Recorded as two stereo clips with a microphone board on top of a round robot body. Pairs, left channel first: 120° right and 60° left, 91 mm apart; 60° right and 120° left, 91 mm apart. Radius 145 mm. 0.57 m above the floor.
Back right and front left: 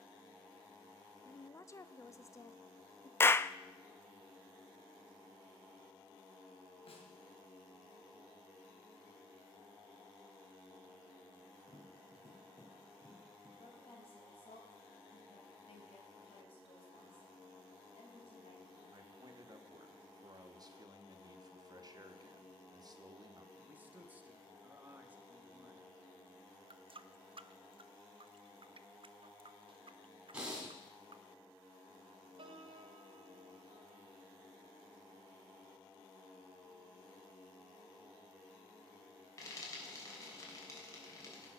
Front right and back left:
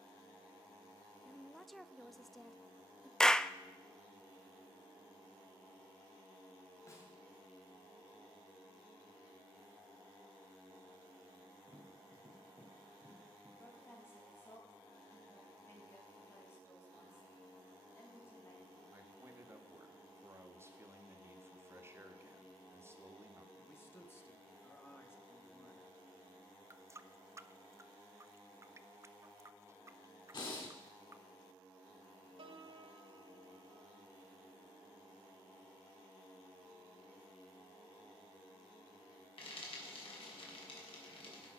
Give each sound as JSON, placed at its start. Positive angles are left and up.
{"t": 1.2, "sound": "a woman speaking", "azimuth_deg": -145, "distance_m": 0.8}
{"t": 3.2, "sound": "a clap", "azimuth_deg": -135, "distance_m": 0.6}
{"t": 6.9, "sound": "a snare drum", "azimuth_deg": -115, "distance_m": 2.0}
{"t": 11.7, "sound": "tapping", "azimuth_deg": -165, "distance_m": 3.5}
{"t": 13.6, "sound": "a woman speaking", "azimuth_deg": -125, "distance_m": 3.5}
{"t": 18.9, "sound": "a man speaking", "azimuth_deg": 70, "distance_m": 1.4}
{"t": 23.6, "sound": "a man speaking", "azimuth_deg": -5, "distance_m": 1.4}
{"t": 26.7, "sound": "a running tap", "azimuth_deg": 65, "distance_m": 0.6}
{"t": 30.3, "sound": "breathing", "azimuth_deg": -20, "distance_m": 2.0}
{"t": 32.4, "sound": "a piano", "azimuth_deg": 90, "distance_m": 1.0}
{"t": 39.4, "sound": "frying", "azimuth_deg": -65, "distance_m": 3.0}